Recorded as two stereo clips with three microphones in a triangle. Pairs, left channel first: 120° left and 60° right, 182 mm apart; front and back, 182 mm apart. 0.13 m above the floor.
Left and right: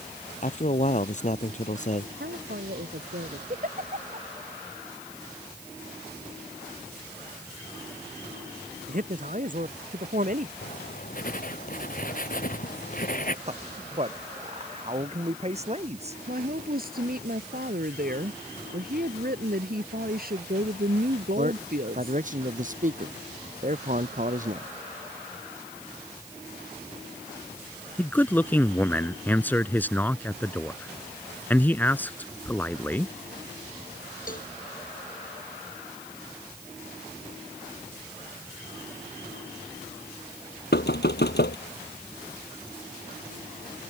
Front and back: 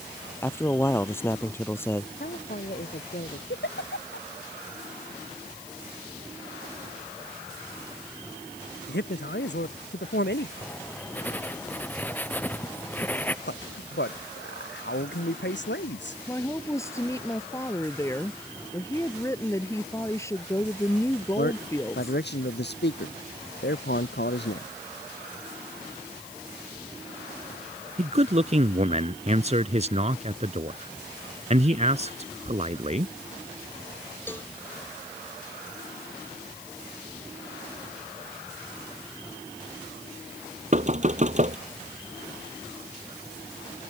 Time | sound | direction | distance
0.4 | a man speaking | 75° left | ?
2.2 | a woman speaking | 40° right | ?
3.5 | a giggle | 15° right | ?
8.9 | a man speaking | 20° right | ?
10.6 | writing | 80° left | ?
13.5 | a man speaking | 5° right | ?
16.3 | a woman speaking | 70° right | ?
21.2 | a man speaking | 20° right | ?
28.0 | a man speaking | 165° right | ?
34.3 | a cowbell | 80° left | ?
40.7 | knocking | 135° left | ?